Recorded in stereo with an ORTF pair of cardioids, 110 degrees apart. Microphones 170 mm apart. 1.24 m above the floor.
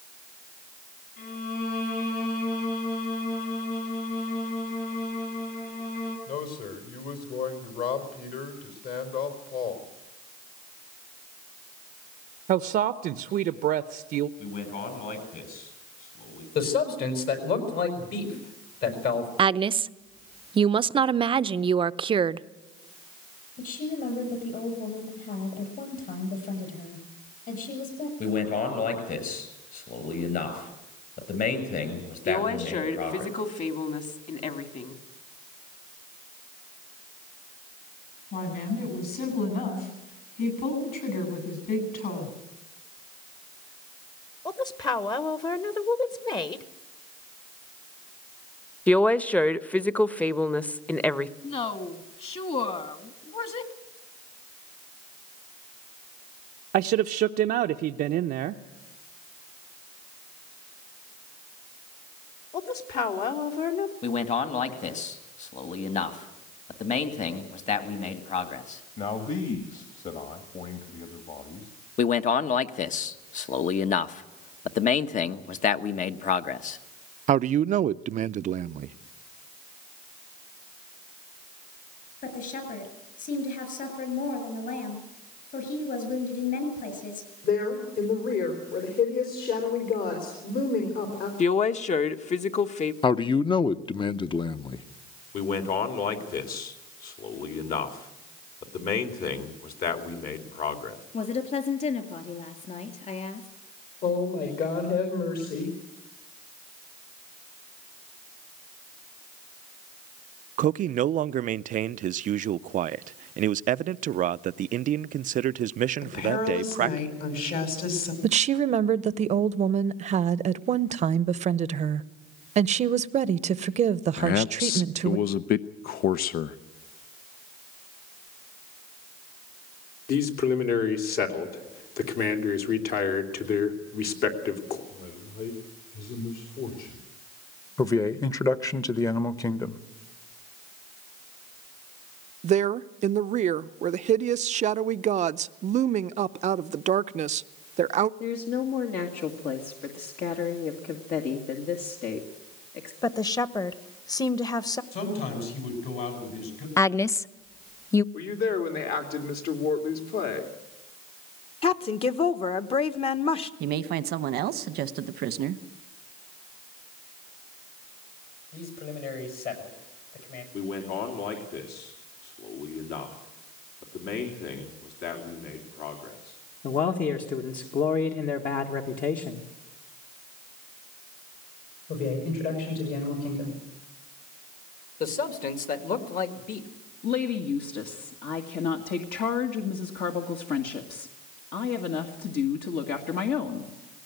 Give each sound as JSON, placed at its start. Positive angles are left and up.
{"t": 1.2, "sound": "a violin", "azimuth_deg": 60, "distance_m": 9.0}
{"t": 6.3, "sound": "a man speaking", "azimuth_deg": 60, "distance_m": 4.0}
{"t": 12.5, "sound": "a woman speaking", "azimuth_deg": -60, "distance_m": 0.8}
{"t": 14.4, "sound": "a man speaking", "azimuth_deg": 60, "distance_m": 7.5}
{"t": 16.6, "sound": "a man speaking", "azimuth_deg": 65, "distance_m": 5.5}
{"t": 19.4, "sound": "a woman speaking", "azimuth_deg": -30, "distance_m": 0.6}
{"t": 23.6, "sound": "a woman speaking", "azimuth_deg": 55, "distance_m": 8.5}
{"t": 28.2, "sound": "a man speaking", "azimuth_deg": 55, "distance_m": 6.0}
{"t": 32.2, "sound": "a woman speaking", "azimuth_deg": 45, "distance_m": 2.5}
{"t": 38.3, "sound": "a woman speaking", "azimuth_deg": 60, "distance_m": 9.5}
{"t": 44.5, "sound": "a woman speaking", "azimuth_deg": 25, "distance_m": 1.2}
{"t": 48.9, "sound": "a woman speaking", "azimuth_deg": 10, "distance_m": 0.9}
{"t": 51.4, "sound": "a woman speaking", "azimuth_deg": 35, "distance_m": 2.0}
{"t": 56.7, "sound": "a man speaking", "azimuth_deg": -65, "distance_m": 0.7}
{"t": 62.5, "sound": "a woman speaking", "azimuth_deg": 65, "distance_m": 3.5}
{"t": 64.0, "sound": "a man speaking", "azimuth_deg": 45, "distance_m": 2.5}
{"t": 69.0, "sound": "a man speaking", "azimuth_deg": 45, "distance_m": 2.5}
{"t": 72.0, "sound": "a man speaking", "azimuth_deg": 50, "distance_m": 1.1}
{"t": 77.3, "sound": "a man speaking", "azimuth_deg": -45, "distance_m": 0.6}
{"t": 82.2, "sound": "a woman speaking", "azimuth_deg": 55, "distance_m": 7.0}
{"t": 87.4, "sound": "a woman speaking", "azimuth_deg": 65, "distance_m": 4.0}
{"t": 91.4, "sound": "a woman speaking", "azimuth_deg": 45, "distance_m": 1.3}
{"t": 93.0, "sound": "a man speaking", "azimuth_deg": 30, "distance_m": 0.8}
{"t": 95.3, "sound": "a man speaking", "azimuth_deg": 55, "distance_m": 2.5}
{"t": 101.1, "sound": "a woman speaking", "azimuth_deg": 45, "distance_m": 3.0}
{"t": 104.0, "sound": "a woman speaking", "azimuth_deg": 60, "distance_m": 4.0}
{"t": 110.6, "sound": "a man speaking", "azimuth_deg": -50, "distance_m": 0.5}
{"t": 116.0, "sound": "a woman speaking", "azimuth_deg": 60, "distance_m": 5.5}
{"t": 118.2, "sound": "a woman speaking", "azimuth_deg": -45, "distance_m": 0.8}
{"t": 124.2, "sound": "a man speaking", "azimuth_deg": 60, "distance_m": 0.7}
{"t": 130.1, "sound": "a man speaking", "azimuth_deg": 60, "distance_m": 3.0}
{"t": 134.9, "sound": "a man speaking", "azimuth_deg": 65, "distance_m": 4.0}
{"t": 137.8, "sound": "a man speaking", "azimuth_deg": 20, "distance_m": 1.0}
{"t": 142.4, "sound": "a woman speaking", "azimuth_deg": -45, "distance_m": 0.6}
{"t": 148.2, "sound": "a woman speaking", "azimuth_deg": 70, "distance_m": 2.5}
{"t": 153.0, "sound": "a woman speaking", "azimuth_deg": 20, "distance_m": 1.2}
{"t": 154.9, "sound": "a man speaking", "azimuth_deg": 65, "distance_m": 8.0}
{"t": 156.8, "sound": "a woman speaking", "azimuth_deg": 15, "distance_m": 0.6}
{"t": 158.1, "sound": "a woman speaking", "azimuth_deg": 65, "distance_m": 3.5}
{"t": 161.6, "sound": "a woman speaking", "azimuth_deg": 35, "distance_m": 1.2}
{"t": 163.6, "sound": "a woman speaking", "azimuth_deg": -70, "distance_m": 1.1}
{"t": 168.5, "sound": "a man speaking", "azimuth_deg": 60, "distance_m": 6.0}
{"t": 170.5, "sound": "a man speaking", "azimuth_deg": 70, "distance_m": 3.0}
{"t": 176.6, "sound": "a man speaking", "azimuth_deg": 55, "distance_m": 1.8}
{"t": 181.9, "sound": "a man speaking", "azimuth_deg": 65, "distance_m": 6.5}
{"t": 185.0, "sound": "a man speaking", "azimuth_deg": 55, "distance_m": 2.5}
{"t": 187.0, "sound": "a woman speaking", "azimuth_deg": 65, "distance_m": 2.0}